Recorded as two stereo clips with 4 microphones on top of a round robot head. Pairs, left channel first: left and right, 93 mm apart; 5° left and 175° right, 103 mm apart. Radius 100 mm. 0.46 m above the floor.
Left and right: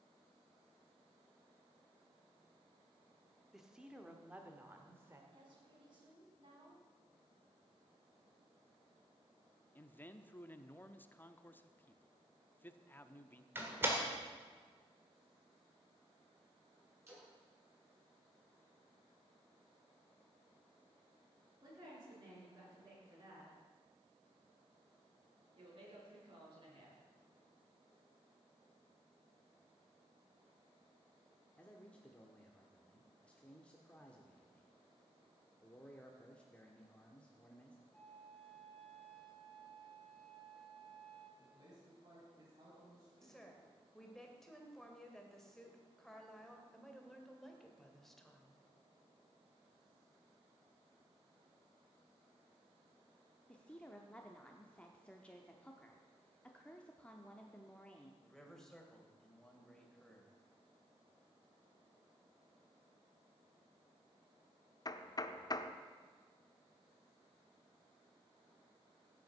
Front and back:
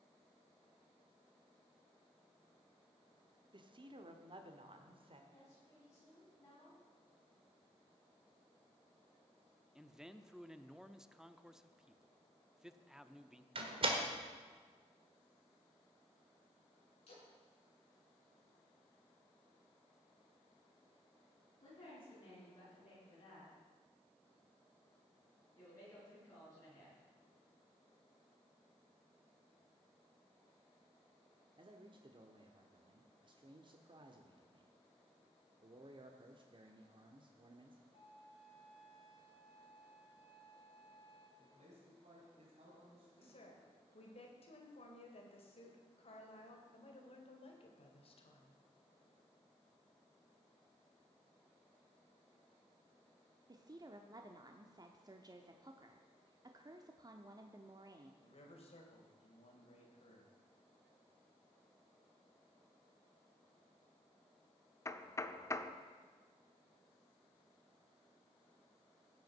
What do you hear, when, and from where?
3.5 s a woman speaking: 175° right, 1.2 m; by 5.2 s 155° right, 1.8 m
5.3 s a woman speaking: 60° right, 5 m
9.8 s a man speaking: 105° left, 0.7 m
13.6 s a door slam: 155° right, 1.7 m
17.1 s a splash: 30° right, 7 m
21.6 s a woman speaking: 50° right, 6.5 m
25.6 s a man speaking: 60° right, 7 m
31.6 s a man speaking: 165° left, 1.1 m
37.9 s a flute: 10° left, 4 m
41.4 s a man speaking: 145° right, 3.5 m
43.2 s a woman speaking: 5° left, 3 m
46.7 s a woman speaking: 5° left, 2.5 m
53.5 s a woman speaking: 160° left, 0.9 m
58.2 s a man speaking: 5° left, 2.5 m
64.8 s knocking: 60° left, 0.9 m